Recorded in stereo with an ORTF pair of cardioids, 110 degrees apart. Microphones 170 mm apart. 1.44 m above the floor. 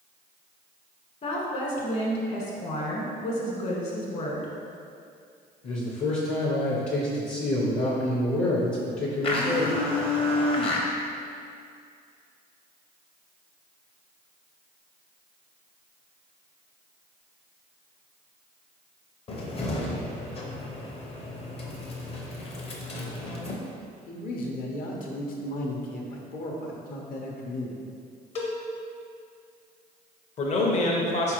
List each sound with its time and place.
1.2 s a woman speaking: 45° left, 1.2 m
5.6 s a man speaking: 45° left, 0.7 m
9.2 s a blender: 35° left, 0.7 m
19.3 s a cupboard door: 35° left, 0.6 m
24.1 s a man speaking: 60° left, 0.8 m
28.4 s a cowbell: 40° left, 0.8 m
30.4 s a man speaking: 45° left, 0.7 m